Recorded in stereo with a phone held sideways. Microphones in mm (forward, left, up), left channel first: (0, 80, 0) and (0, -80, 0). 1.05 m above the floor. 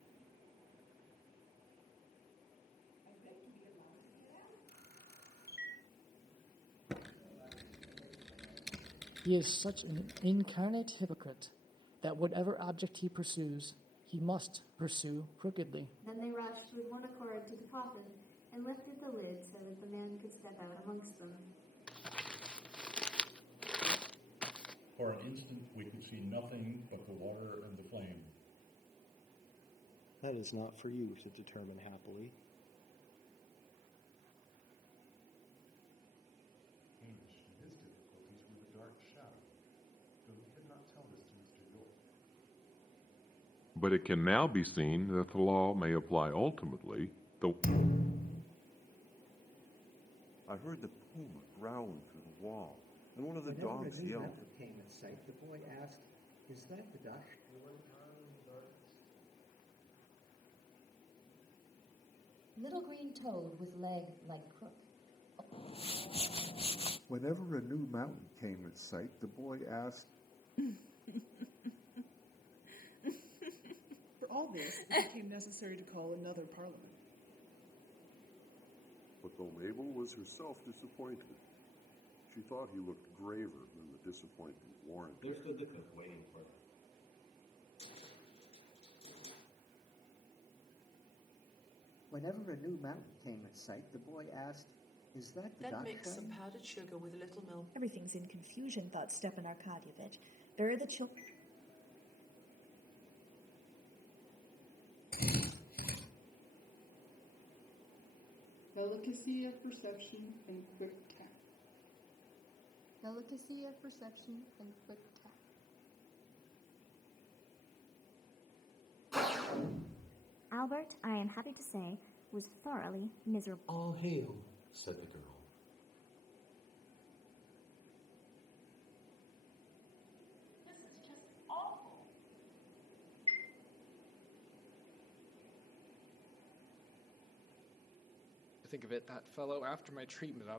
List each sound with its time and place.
3.0 s a woman speaking: 55° left (ahead or behind), 9.5 m
4.7 s a camera shutter: 80° left, 5.5 m
6.9 s typing on a keyboard: centre (ahead or behind), 3.5 m
9.2 s a man speaking: 30° right (ahead or behind), 0.8 m
16.0 s a woman speaking: 15° left (ahead or behind), 8.5 m
21.9 s crumpling: 5° left (ahead or behind), 0.5 m
25.0 s a man speaking: 70° right (ahead or behind), 5 m
30.2 s a man speaking: 50° left (ahead or behind), 0.9 m
37.0 s a man speaking: 5° left (ahead or behind), 6 m
43.8 s a man speaking: 5° left (ahead or behind), 0.7 m
47.6 s a thud: 60° left (ahead or behind), 1.5 m
50.5 s a man speaking: 15° left (ahead or behind), 1.2 m
53.5 s a man speaking: 85° right, 3.5 m
57.5 s a man speaking: 30° left (ahead or behind), 5 m
62.6 s a woman speaking: 25° right (ahead or behind), 5 m
65.5 s a whoosh: 35° left (ahead or behind), 0.5 m
67.1 s a man speaking: 20° left (ahead or behind), 1.0 m
70.6 s a giggle: 60° left (ahead or behind), 0.9 m
74.2 s a woman speaking: 65° right (ahead or behind), 1.7 m
79.2 s a man speaking: 15° left (ahead or behind), 1.4 m
85.2 s a man speaking: 45° left (ahead or behind), 8 m
87.8 s a cupboard door: 40° left (ahead or behind), 6 m
92.1 s a man speaking: 25° left (ahead or behind), 2 m
95.6 s a woman speaking: 5° left (ahead or behind), 3.5 m
97.8 s a woman speaking: 50° right (ahead or behind), 1.3 m
101.2 s a microwave: 35° right (ahead or behind), 2 m
105.1 s a drill: 75° left (ahead or behind), 7 m
108.8 s a woman speaking: 55° left (ahead or behind), 3 m
113.0 s a woman speaking: 25° right (ahead or behind), 2 m
119.1 s a whoosh: centre (ahead or behind), 8 m
120.5 s a woman speaking: 15° left (ahead or behind), 0.8 m
123.7 s a man speaking: 40° left (ahead or behind), 3 m
130.7 s a woman speaking: 30° left (ahead or behind), 7.5 m
133.3 s a chime: 40° right (ahead or behind), 2.5 m
138.6 s a man speaking: 5° right (ahead or behind), 1.1 m